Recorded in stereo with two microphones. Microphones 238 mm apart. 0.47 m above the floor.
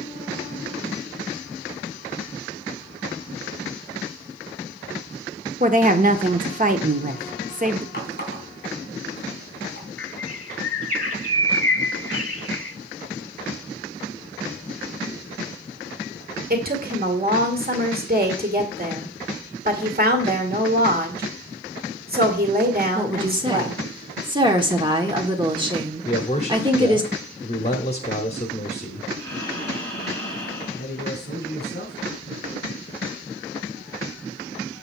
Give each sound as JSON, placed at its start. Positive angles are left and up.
{"t": 5.6, "sound": "a woman speaking", "side_deg": -35, "distance_m": 0.9}
{"t": 7.9, "sound": "a running tap", "side_deg": 45, "distance_m": 2.5}
{"t": 10.0, "sound": "a bird", "side_deg": 65, "distance_m": 0.7}
{"t": 16.5, "sound": "a woman speaking", "side_deg": -40, "distance_m": 1.7}
{"t": 22.9, "sound": "a woman speaking", "side_deg": -20, "distance_m": 1.3}
{"t": 26.1, "sound": "a man speaking", "side_deg": 25, "distance_m": 1.3}
{"t": 29.1, "sound": "breathing", "side_deg": 15, "distance_m": 6.5}
{"t": 30.8, "sound": "a man speaking", "side_deg": 45, "distance_m": 4.0}